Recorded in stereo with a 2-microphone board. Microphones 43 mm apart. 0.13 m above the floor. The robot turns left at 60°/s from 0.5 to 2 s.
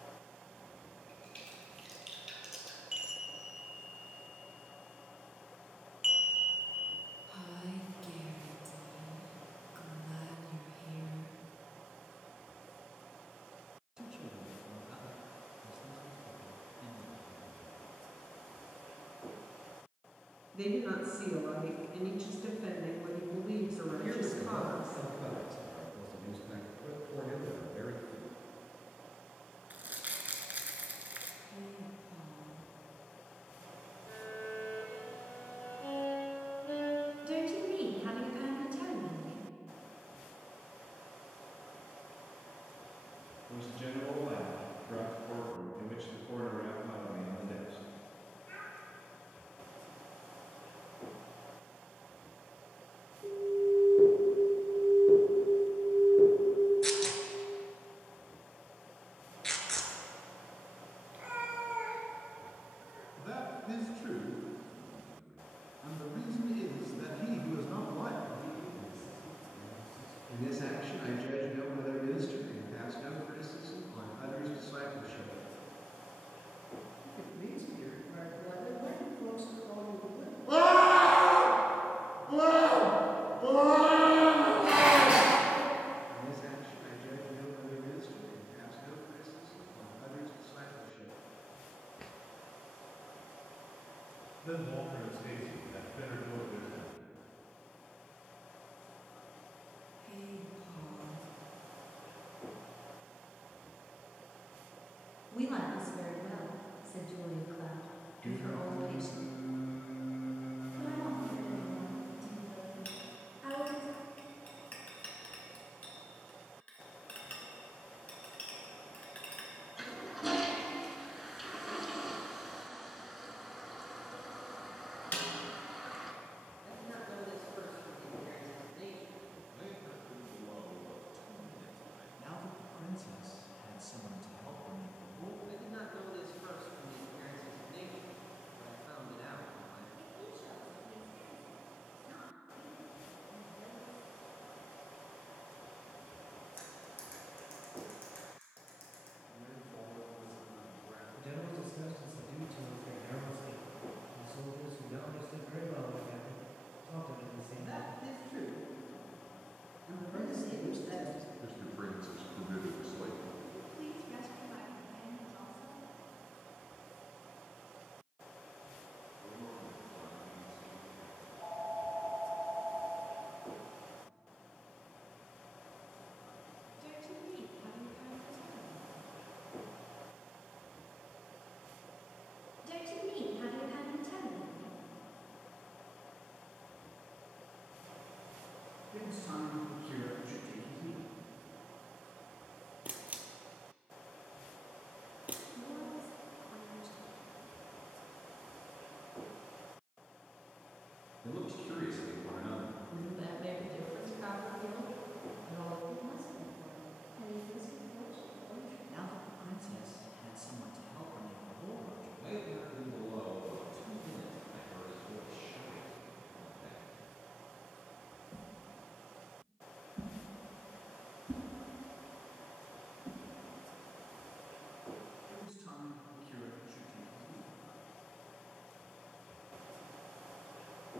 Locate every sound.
1.1 s a crack: 45° left (ahead or behind), 1.4 m; by 2.8 s 10° right (ahead or behind), 1.4 m
2.9 s a chime: 20° right (ahead or behind), 0.6 m
7.3 s a woman speaking: 5° left (ahead or behind), 1.3 m
14.0 s a man speaking: 20° right (ahead or behind), 1.1 m
20.5 s a woman speaking: 20° right (ahead or behind), 1.0 m
24.0 s a man speaking: centre (ahead or behind), 1.6 m
29.7 s crumpling: 45° right (ahead or behind), 0.5 m
31.4 s a woman speaking: 25° right (ahead or behind), 1.2 m
34.1 s a violin: 50° left (ahead or behind), 1.0 m
37.2 s a woman speaking: 35° right (ahead or behind), 1.2 m
43.5 s a man speaking: centre (ahead or behind), 1.5 m
48.5 s a child speaking: 50° left (ahead or behind), 2.5 m
53.2 s an alarm: 10° right (ahead or behind), 2 m
56.8 s tearing paper: 10° left (ahead or behind), 0.7 m
61.1 s a cat meowing: 45° right (ahead or behind), 0.9 m
63.2 s a man speaking: 5° left (ahead or behind), 1.1 m
68.2 s a man speaking: 15° left (ahead or behind), 1.4 m
70.3 s a man speaking: 10° left (ahead or behind), 1.5 m
77.0 s a man speaking: 50° left (ahead or behind), 2 m
80.5 s a scream: 10° left (ahead or behind), 1.2 m
84.6 s dishes clattering: 30° right (ahead or behind), 1.9 m
86.1 s a man speaking: 20° left (ahead or behind), 1.7 m
92.0 s a drawer: 10° left (ahead or behind), 0.5 m
94.4 s a man speaking: 50° left (ahead or behind), 2.5 m
100.0 s a woman speaking: 25° left (ahead or behind), 1.6 m
105.3 s a woman speaking: 15° left (ahead or behind), 1.4 m
108.2 s singing: 35° left (ahead or behind), 1.5 m
110.8 s a woman speaking: 10° right (ahead or behind), 2.5 m
112.8 s a clink: 35° left (ahead or behind), 1.0 m
119.8 s a toilet flushing: centre (ahead or behind), 0.7 m
125.1 s a snare drum: 50° left (ahead or behind), 1.1 m
126.6 s a man speaking: 25° left (ahead or behind), 2.5 m
129.5 s a man speaking: 5° right (ahead or behind), 1.2 m
132.2 s a man speaking: 5° right (ahead or behind), 1.2 m
135.4 s a man speaking: 25° left (ahead or behind), 1.3 m
140.0 s a woman speaking: 50° right (ahead or behind), 2.5 m
146.6 s cutlery clinking: 60° left (ahead or behind), 1.7 m
149.3 s a man speaking: 50° right (ahead or behind), 2.5 m
151.2 s a man speaking: 35° right (ahead or behind), 2 m
157.6 s a man speaking: 25° right (ahead or behind), 1.4 m
160.0 s a man speaking: 30° left (ahead or behind), 1.5 m
161.4 s a man speaking: 25° right (ahead or behind), 1.3 m
163.4 s a woman speaking: centre (ahead or behind), 1.5 m
169.2 s a man speaking: 5° right (ahead or behind), 1.7 m
171.2 s a phone ringing: 35° left (ahead or behind), 2.5 m
176.8 s a woman speaking: 5° left (ahead or behind), 1.3 m
182.6 s a woman speaking: 30° left (ahead or behind), 1.6 m
188.9 s a man speaking: 65° right (ahead or behind), 2.5 m
192.8 s a camera shutter: 35° right (ahead or behind), 0.6 m
195.6 s a woman speaking: 15° right (ahead or behind), 1.0 m
201.2 s a man speaking: 10° left (ahead or behind), 1.5 m
202.9 s a woman speaking: 30° right (ahead or behind), 1.6 m
205.9 s a woman speaking: 50° right (ahead or behind), 2.0 m
208.9 s a man speaking: 15° right (ahead or behind), 1.3 m
212.2 s a man speaking: centre (ahead or behind), 1.9 m
218.3 s a whoosh: 35° right (ahead or behind), 1.0 m
225.3 s a man speaking: 20° right (ahead or behind), 1.8 m